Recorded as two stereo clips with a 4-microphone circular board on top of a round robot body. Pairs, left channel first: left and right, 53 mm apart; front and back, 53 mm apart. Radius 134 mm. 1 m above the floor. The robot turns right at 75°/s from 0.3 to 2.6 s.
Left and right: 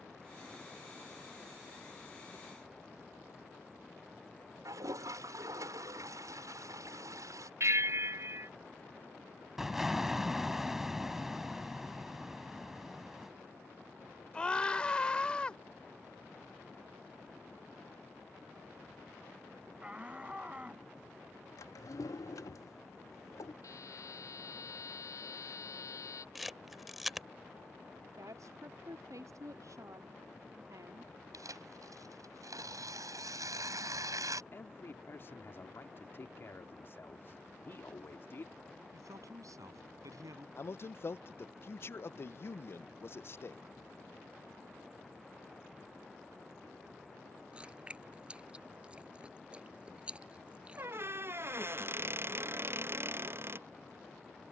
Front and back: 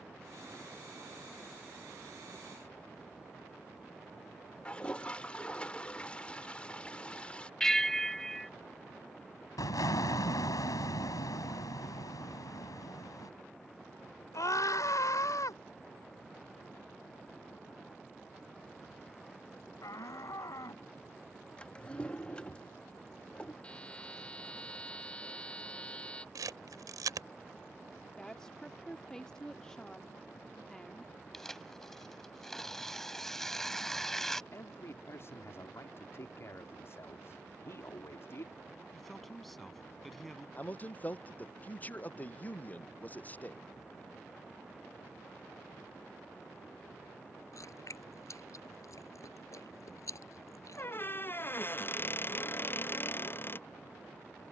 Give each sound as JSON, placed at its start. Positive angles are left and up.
{"t": 4.7, "sound": "a toilet flushing", "azimuth_deg": -70}
{"t": 7.6, "sound": "a bell", "azimuth_deg": -80}
{"t": 9.6, "sound": "an explosion", "azimuth_deg": -5}
{"t": 14.3, "sound": "a scream", "azimuth_deg": 20}
{"t": 19.8, "sound": "a shout", "azimuth_deg": -20}
{"t": 21.6, "sound": "a drawer", "azimuth_deg": 70}
{"t": 23.6, "sound": "a buzzer", "azimuth_deg": 70}
{"t": 26.4, "sound": "a camera shutter", "azimuth_deg": 180}
{"t": 28.2, "sound": "a woman speaking", "azimuth_deg": -80}
{"t": 31.3, "sound": "tearing paper", "azimuth_deg": -80}
{"t": 34.5, "sound": "a man speaking", "azimuth_deg": 40}
{"t": 38.9, "sound": "a man speaking", "azimuth_deg": -85}
{"t": 40.6, "sound": "a man speaking", "azimuth_deg": 55}
{"t": 47.5, "sound": "chewing", "azimuth_deg": -20}
{"t": 50.8, "sound": "a squeak", "azimuth_deg": -45}